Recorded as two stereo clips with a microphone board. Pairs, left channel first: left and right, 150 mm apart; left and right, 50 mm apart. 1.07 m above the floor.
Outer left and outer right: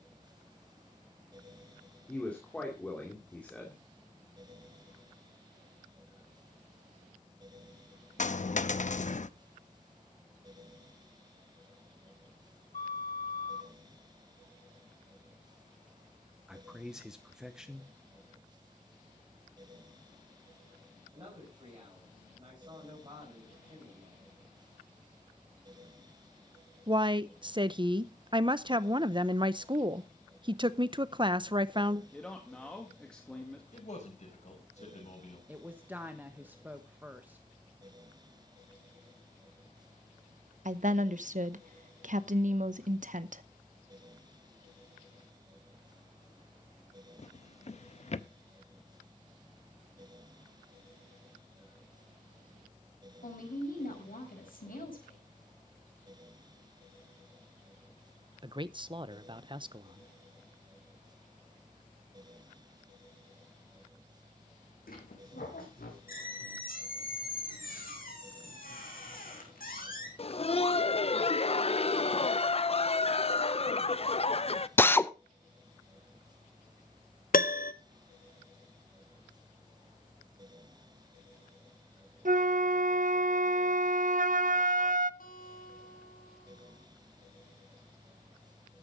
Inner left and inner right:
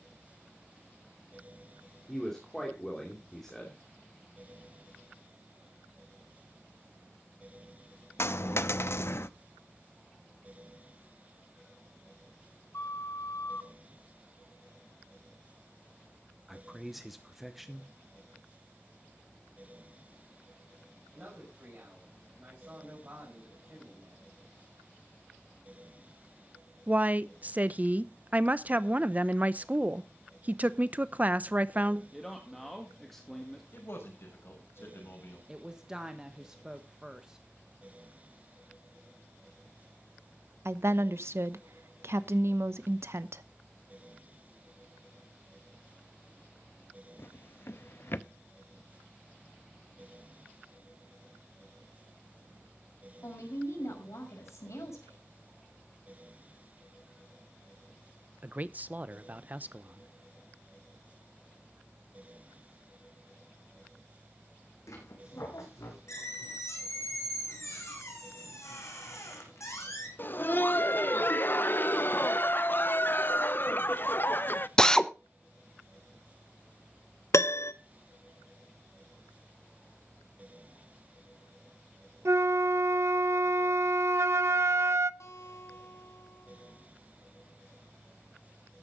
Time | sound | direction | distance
2.1 | a man speaking | 10° left (ahead or behind) | 2.5 m
8.2 | a dropped coin | 55° left (ahead or behind) | 0.5 m
12.7 | a flute | 65° left (ahead or behind) | 1.4 m
16.5 | a man speaking | 5° right (ahead or behind) | 0.8 m
21.1 | a man speaking | 30° right (ahead or behind) | 5.5 m
26.9 | a woman speaking | 30° right (ahead or behind) | 0.6 m
32.1 | a man speaking | 5° left (ahead or behind) | 1.9 m
33.7 | a man speaking | 50° left (ahead or behind) | 5.5 m
35.5 | a woman speaking | 10° right (ahead or behind) | 1.1 m
40.6 | a woman speaking | 60° right (ahead or behind) | 0.8 m
47.2 | a drawer | 45° left (ahead or behind) | 0.6 m
53.2 | a woman speaking | 70° left (ahead or behind) | 5 m
58.4 | a man speaking | 35° right (ahead or behind) | 0.6 m
64.9 | a squeak | 75° left (ahead or behind) | 4 m
70.2 | laughter | 40° left (ahead or behind) | 0.6 m
74.8 | a drill | 15° left (ahead or behind) | 0.6 m
77.3 | a piano | 70° left (ahead or behind) | 0.8 m
82.2 | a flute | 60° right (ahead or behind) | 0.6 m
85.2 | a guitar | 70° left (ahead or behind) | 3 m